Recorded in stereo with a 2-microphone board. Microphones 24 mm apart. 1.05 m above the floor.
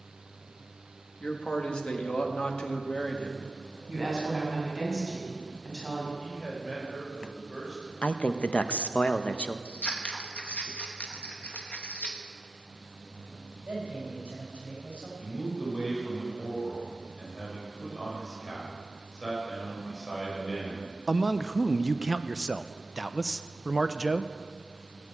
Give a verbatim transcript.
Your part is that you ought not to have married him. You ask what I meant against you, and tell him he had met her from the first. I think the ducks spoil their children. Then came the attempt to make himself. He moved away from the quarrel, and having put on his cap, sat down beside Ben. Among whom you count yourself, doubtless, remarked Joe.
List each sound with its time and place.
1.2 s a man speaking: 50° left (ahead or behind), 1.7 m
3.9 s a woman speaking: 10° right (ahead or behind), 6.5 m
6.2 s a man speaking: 20° right (ahead or behind), 5.5 m
8.0 s a man speaking: 65° left (ahead or behind), 0.8 m
9.7 s scissors: 60° left (ahead or behind), 1.4 m
13.7 s a man speaking: 60° right (ahead or behind), 5.5 m
15.2 s a man speaking: 15° right (ahead or behind), 6 m
21.1 s a man speaking: 20° right (ahead or behind), 0.5 m